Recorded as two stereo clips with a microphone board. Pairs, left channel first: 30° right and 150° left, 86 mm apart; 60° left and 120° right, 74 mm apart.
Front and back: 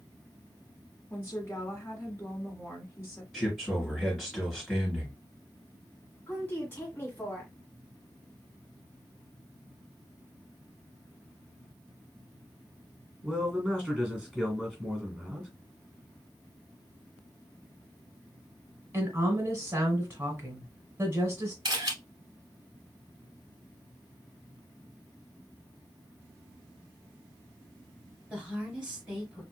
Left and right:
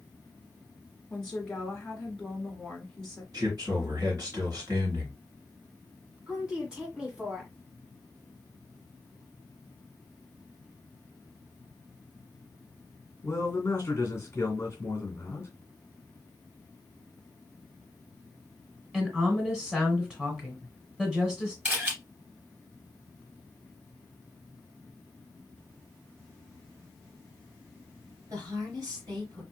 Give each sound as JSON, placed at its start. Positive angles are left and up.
{"t": 1.1, "sound": "a woman speaking", "azimuth_deg": -15, "distance_m": 1.2}
{"t": 3.3, "sound": "a man speaking", "azimuth_deg": -120, "distance_m": 2.5}
{"t": 6.3, "sound": "a woman speaking", "azimuth_deg": -55, "distance_m": 1.5}
{"t": 13.2, "sound": "a man speaking", "azimuth_deg": 55, "distance_m": 1.7}
{"t": 18.9, "sound": "a woman speaking", "azimuth_deg": 175, "distance_m": 1.6}
{"t": 21.6, "sound": "a camera shutter", "azimuth_deg": 180, "distance_m": 2.0}
{"t": 28.3, "sound": "a woman speaking", "azimuth_deg": -135, "distance_m": 2.5}